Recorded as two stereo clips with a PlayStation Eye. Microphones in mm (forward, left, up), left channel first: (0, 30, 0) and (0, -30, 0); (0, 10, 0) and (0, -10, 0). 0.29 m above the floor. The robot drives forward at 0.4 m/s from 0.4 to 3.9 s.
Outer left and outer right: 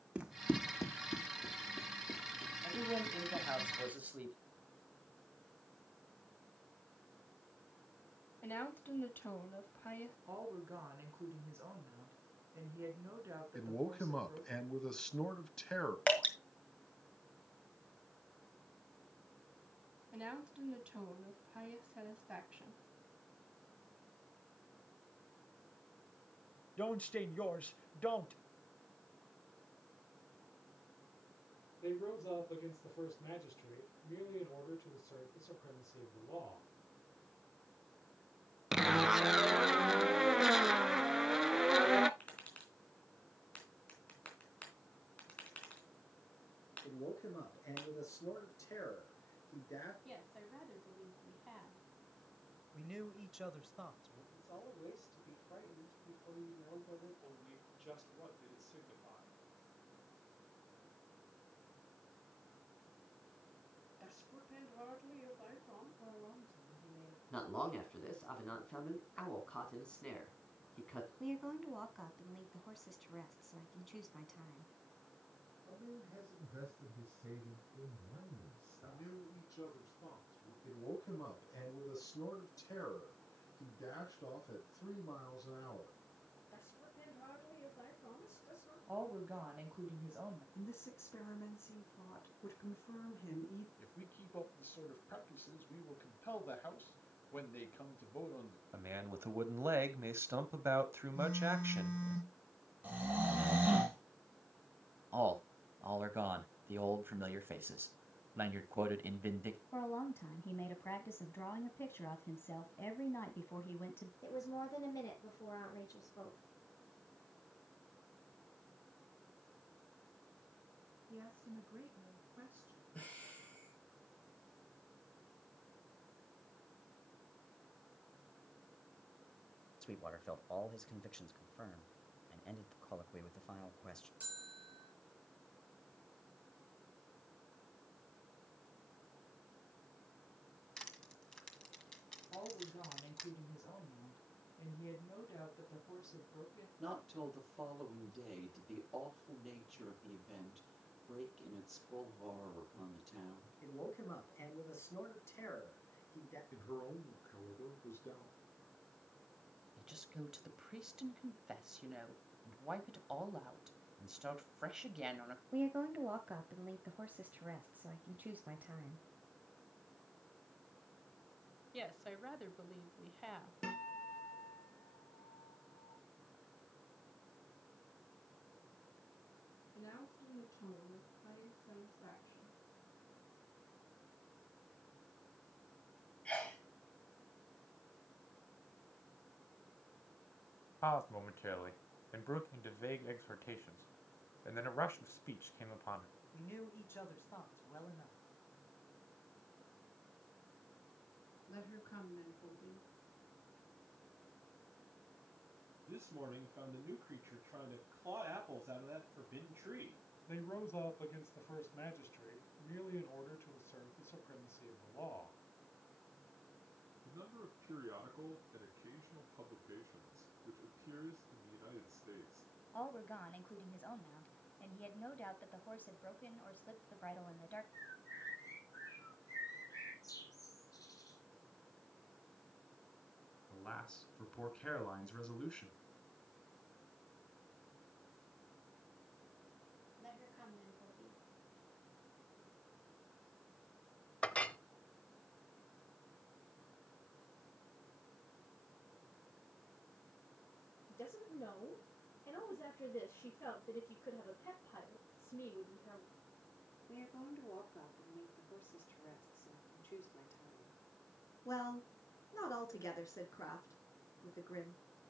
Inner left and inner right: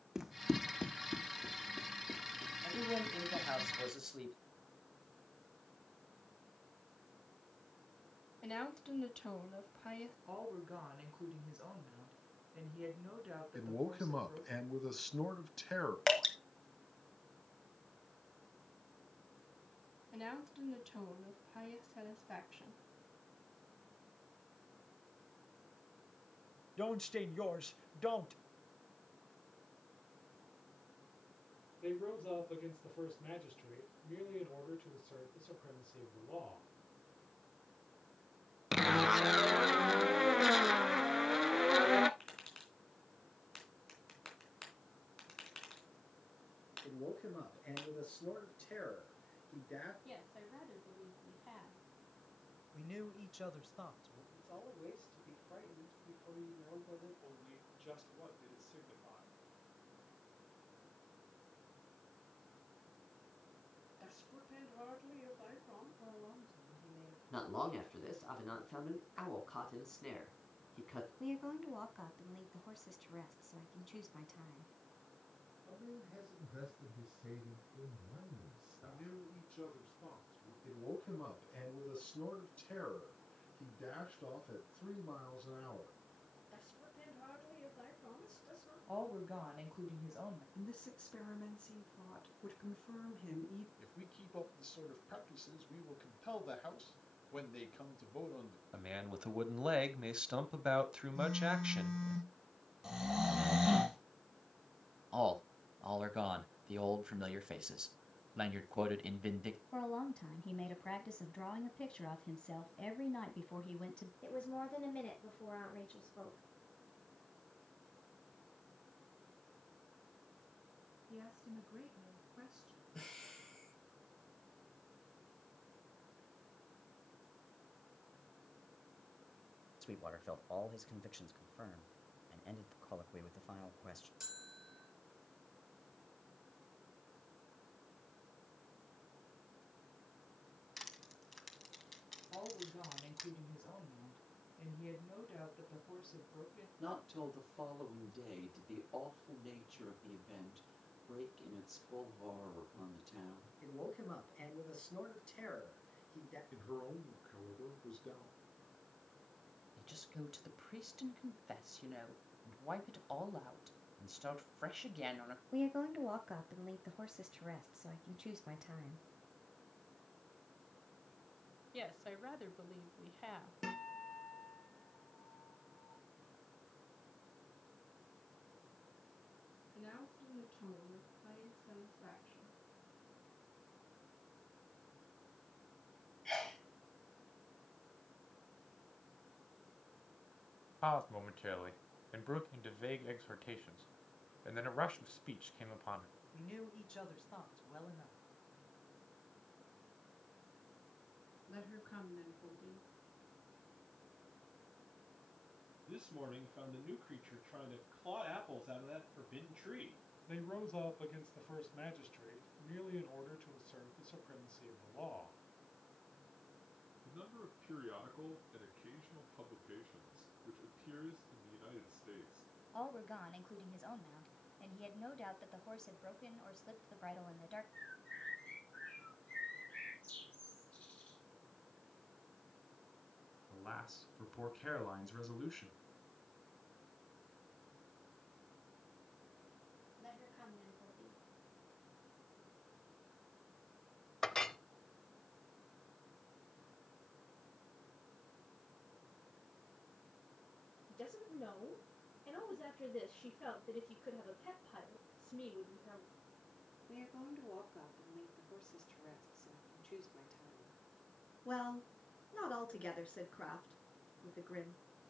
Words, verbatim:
Everyone in the house was asleep. Announced in a tone of pious. All were gone, including his own mount, and he had no doubt that it woke him up, and with a snort of terror. Announced in a tone of pious satisfaction. Don't stain yours, don't! They rose up against the first magistrate, merely in order to assert the supremacy of the law. It woke him up, and with a snort of terror, he dashed. Yes, I rather believe we have. We knew each other's thoughts. It's all a waste to be frightened before you know what it. Only just what did it signify? Desperate and hardly as I promised. For a long time he may have. Not long after this, Avenant found an owl caught in a snare. He cut. We are going to walk up and leave the horses to rest so I can choose my time. A man has invested his savings in mining stock. We knew each other's thoughts. It woke him up, and with a snort of terror, he dashed off at three miles an hour. Desperate and hardly as I promised, sir. All were gone, including his own. And this experiment, he thought, would confirm him. If we keep up this sort of practices, we will compel the House, when they come to vote on the... A man with a wooden leg may stump about through much action. All. All are gone. The old, familiar faces. Lanyard quoted in Vindic. For a long time, he made a practice of drawing a picture of himself every night before he went to... It was more than a minute before Aunt Rachel spoke. He asked him a great many questions. Sweetwater felt all his convictions confirmed and ended the colloquy with the final question. All were gone, including his own mount, and he had no doubt that the horse had broken. Not till the following day did the awful nature of the event break in its full horror upon the town. It woke him up, and with a snort of terror, he da- In her own look, however, was down. You just go to the priest and confess, you know, and wipe it all out, and start fresh again on a... We are going to walk up and leave the horses to rest so I can choose my time. Yes, I rather believe we have. Announced in a tone of pious satisfaction. Paused momentarily, then broke into vague exhortations, and then a rush of speech came upon him. We knew each other's thoughts well enough. Let her come then, Holding. This morning found a new creature trying to claw apples out of that forbidden tree. They rose up against the first magistrate, merely in order to assert the supremacy of the law. The number of periodical and occasional publications which appears in the United States. All were gone, including his own mount, and he had no doubt that the horse had broken or slipped the bridle in the dark. Alas, for poor Caroline's resolution. Let her come then, Poppy. He doesn't know, and always after this she felt that if you could have a pet pilot, Smee would be her. We are going to walk up and leave the horses to rest so I can choose my time. Well, not altogether, said Kraft, with a grin.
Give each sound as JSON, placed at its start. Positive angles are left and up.
{"t": 0.1, "sound": "running footsteps", "side_deg": -20, "distance_m": 0.7}
{"t": 2.6, "sound": "a man speaking", "side_deg": -20, "distance_m": 2.0}
{"t": 8.4, "sound": "a woman speaking", "side_deg": 35, "distance_m": 1.8}
{"t": 10.2, "sound": "a woman speaking", "side_deg": -45, "distance_m": 4.0}
{"t": 13.6, "sound": "a man speaking", "side_deg": 10, "distance_m": 1.5}
{"t": 16.1, "sound": "dripping", "side_deg": 20, "distance_m": 1.6}
{"t": 20.1, "sound": "a woman speaking", "side_deg": -15, "distance_m": 1.7}
{"t": 26.8, "sound": "a man speaking", "side_deg": 20, "distance_m": 1.0}
{"t": 31.8, "sound": "a man speaking", "side_deg": 60, "distance_m": 7.0}
{"t": 38.7, "sound": "a zipper", "side_deg": -5, "distance_m": 0.6}
{"t": 42.2, "sound": "tapping", "side_deg": 25, "distance_m": 3.5}
{"t": 46.8, "sound": "a man speaking", "side_deg": 65, "distance_m": 4.5}
{"t": 50.0, "sound": "a woman speaking", "side_deg": 5, "distance_m": 2.5}
{"t": 52.7, "sound": "a man speaking", "side_deg": -5, "distance_m": 1.0}
{"t": 54.3, "sound": "a woman speaking", "side_deg": 75, "distance_m": 7.0}
{"t": 57.2, "sound": "a man speaking", "side_deg": 0, "distance_m": 7.0}
{"t": 64.0, "sound": "a woman speaking", "side_deg": 0, "distance_m": 7.5}
{"t": 66.0, "sound": "a woman speaking", "side_deg": 5, "distance_m": 4.5}
{"t": 67.3, "sound": "a man speaking", "side_deg": 15, "distance_m": 3.0}
{"t": 71.2, "sound": "a woman speaking", "side_deg": 0, "distance_m": 2.0}
{"t": 75.7, "sound": "a man speaking", "side_deg": -35, "distance_m": 5.0}
{"t": 78.8, "sound": "a man speaking", "side_deg": 75, "distance_m": 4.0}
{"t": 80.6, "sound": "a man speaking", "side_deg": 75, "distance_m": 7.5}
{"t": 86.5, "sound": "a woman speaking", "side_deg": 45, "distance_m": 6.0}
{"t": 88.9, "sound": "a woman speaking", "side_deg": -20, "distance_m": 1.9}
{"t": 90.5, "sound": "a woman speaking", "side_deg": 50, "distance_m": 4.0}
{"t": 93.8, "sound": "a man speaking", "side_deg": 35, "distance_m": 2.0}
{"t": 98.7, "sound": "a man speaking", "side_deg": -45, "distance_m": 1.2}
{"t": 101.2, "sound": "a phone buzzing", "side_deg": 35, "distance_m": 3.0}
{"t": 102.8, "sound": "snoring", "side_deg": -25, "distance_m": 3.0}
{"t": 105.1, "sound": "a man speaking", "side_deg": -40, "distance_m": 1.4}
{"t": 109.7, "sound": "a woman speaking", "side_deg": 40, "distance_m": 1.8}
{"t": 114.2, "sound": "a woman speaking", "side_deg": 75, "distance_m": 4.0}
{"t": 121.1, "sound": "a woman speaking", "side_deg": -35, "distance_m": 4.5}
{"t": 122.9, "sound": "breathing", "side_deg": 25, "distance_m": 4.5}
{"t": 129.8, "sound": "a man speaking", "side_deg": 10, "distance_m": 0.9}
{"t": 134.2, "sound": "a bell", "side_deg": -25, "distance_m": 5.0}
{"t": 140.8, "sound": "crushing", "side_deg": 10, "distance_m": 1.8}
{"t": 142.3, "sound": "a woman speaking", "side_deg": 60, "distance_m": 7.5}
{"t": 146.8, "sound": "a woman speaking", "side_deg": 5, "distance_m": 6.5}
{"t": 153.6, "sound": "a man speaking", "side_deg": 45, "distance_m": 3.0}
{"t": 156.5, "sound": "a man speaking", "side_deg": 45, "distance_m": 3.5}
{"t": 159.8, "sound": "a woman speaking", "side_deg": -10, "distance_m": 1.7}
{"t": 165.5, "sound": "a woman speaking", "side_deg": -30, "distance_m": 1.2}
{"t": 171.7, "sound": "a woman speaking", "side_deg": 0, "distance_m": 1.4}
{"t": 173.6, "sound": "a guitar", "side_deg": 15, "distance_m": 3.5}
{"t": 179.7, "sound": "a woman speaking", "side_deg": 70, "distance_m": 3.0}
{"t": 186.2, "sound": "a sneeze", "side_deg": 20, "distance_m": 2.0}
{"t": 190.8, "sound": "a man speaking", "side_deg": 45, "distance_m": 1.3}
{"t": 196.3, "sound": "a man speaking", "side_deg": 40, "distance_m": 2.5}
{"t": 201.5, "sound": "a woman speaking", "side_deg": 70, "distance_m": 4.5}
{"t": 205.9, "sound": "a man speaking", "side_deg": -45, "distance_m": 2.0}
{"t": 210.3, "sound": "a man speaking", "side_deg": 45, "distance_m": 2.0}
{"t": 217.1, "sound": "a man speaking", "side_deg": -55, "distance_m": 2.5}
{"t": 222.7, "sound": "a woman speaking", "side_deg": 30, "distance_m": 1.7}
{"t": 227.7, "sound": "a bird", "side_deg": 85, "distance_m": 5.0}
{"t": 233.5, "sound": "a man speaking", "side_deg": 15, "distance_m": 3.0}
{"t": 240.0, "sound": "a woman speaking", "side_deg": -5, "distance_m": 7.0}
{"t": 244.2, "sound": "a clink", "side_deg": 20, "distance_m": 0.5}
{"t": 250.9, "sound": "a woman speaking", "side_deg": 45, "distance_m": 6.0}
{"t": 256.9, "sound": "a woman speaking", "side_deg": 45, "distance_m": 5.0}
{"t": 261.4, "sound": "a woman speaking", "side_deg": 65, "distance_m": 3.5}